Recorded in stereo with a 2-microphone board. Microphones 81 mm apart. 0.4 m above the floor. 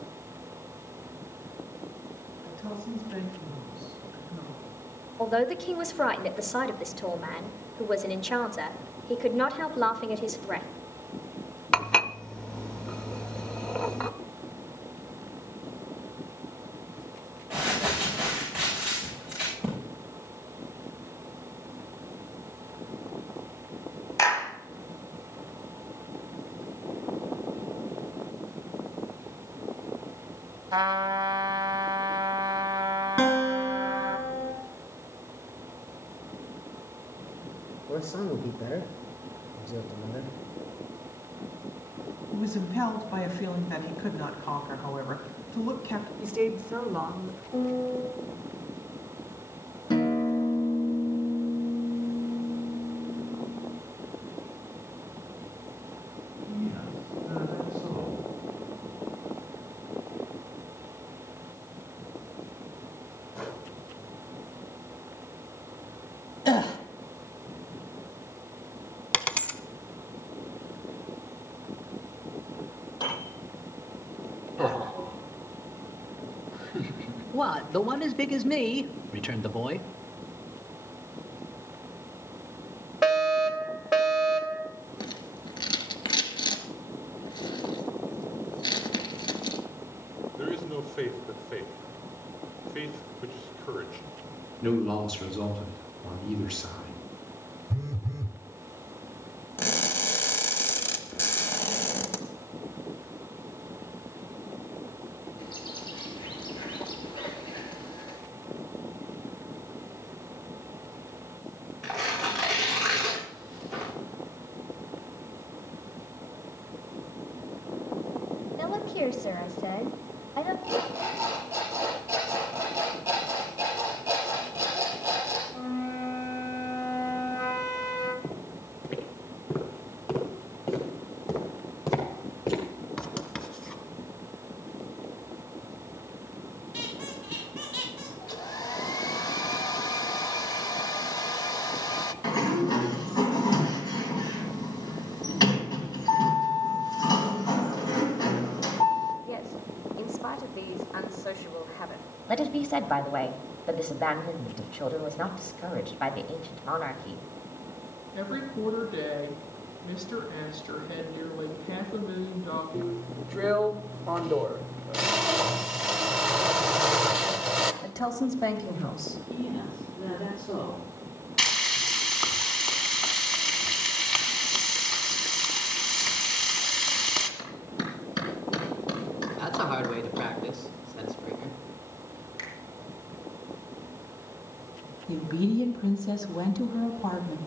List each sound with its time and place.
2.4 s a woman speaking: 25° right (ahead or behind), 6 m; by 4.8 s 15° right (ahead or behind), 4.5 m
5.2 s a man speaking: 5° left (ahead or behind), 1.1 m
11.7 s dishes clattering: 15° left (ahead or behind), 0.5 m
17.5 s crumpling: 10° right (ahead or behind), 9.5 m
24.2 s a clap: 40° left (ahead or behind), 2 m
30.7 s a trumpet: 55° right (ahead or behind), 0.9 m
33.2 s a guitar: 30° left (ahead or behind), 4.5 m
37.9 s a man speaking: 40° left (ahead or behind), 1.0 m
42.3 s a woman speaking: 35° left (ahead or behind), 3 m
46.2 s a woman speaking: 15° right (ahead or behind), 1.3 m
47.5 s a piano: 50° left (ahead or behind), 3 m
49.9 s a guitar: 70° left (ahead or behind), 1.7 m
56.5 s a man speaking: 15° right (ahead or behind), 5 m
63.4 s a whoosh: 10° left (ahead or behind), 1.6 m
66.5 s a gasp: 65° left (ahead or behind), 1.3 m
69.1 s a dropped coin: 15° left (ahead or behind), 0.7 m
73.0 s a piano: 60° left (ahead or behind), 6.5 m
74.6 s laughter: 5° right (ahead or behind), 1.1 m
77.3 s a man speaking: 10° left (ahead or behind), 0.7 m
83.0 s a fire alarm: 5° right (ahead or behind), 2.5 m
85.0 s a rattle: 70° left (ahead or behind), 1.1 m
90.4 s a man speaking: 10° left (ahead or behind), 1.6 m
94.6 s a man speaking: 5° left (ahead or behind), 4.5 m
97.7 s a phone buzzing: 40° right (ahead or behind), 0.6 m
99.6 s crushing: 30° left (ahead or behind), 1.3 m
105.4 s a bird: 75° left (ahead or behind), 3.5 m
111.8 s tearing paper: 5° left (ahead or behind), 8 m
118.6 s a woman speaking: 60° left (ahead or behind), 1.4 m
120.6 s an alarm clock: 30° right (ahead or behind), 8 m
125.5 s a flute: 50° left (ahead or behind), 3 m
128.2 s footsteps: 25° left (ahead or behind), 5.5 m; by 132.6 s 50° left (ahead or behind), 5 m
133.0 s writing: 15° left (ahead or behind), 2.0 m
136.7 s a squeak: 20° right (ahead or behind), 7.5 m
138.2 s a hair dryer: 55° left (ahead or behind), 0.6 m
142.2 s a sliding door: 60° left (ahead or behind), 3 m
149.2 s a woman speaking: 45° left (ahead or behind), 1.3 m
152.3 s a woman speaking: 15° left (ahead or behind), 1.6 m
158.1 s a woman speaking: 70° left (ahead or behind), 3.5 m
162.7 s a drill: 10° right (ahead or behind), 1.0 m
167.8 s a woman speaking: 50° left (ahead or behind), 1.9 m
169.3 s a man speaking: 70° left (ahead or behind), 8 m
171.4 s frying: 5° left (ahead or behind), 1.9 m
177.4 s a clap: 80° left, 4 m
179.4 s a man speaking: centre (ahead or behind), 3 m
182.4 s a finger snap: 75° left (ahead or behind), 3 m
185.1 s a woman speaking: 65° left (ahead or behind), 1.9 m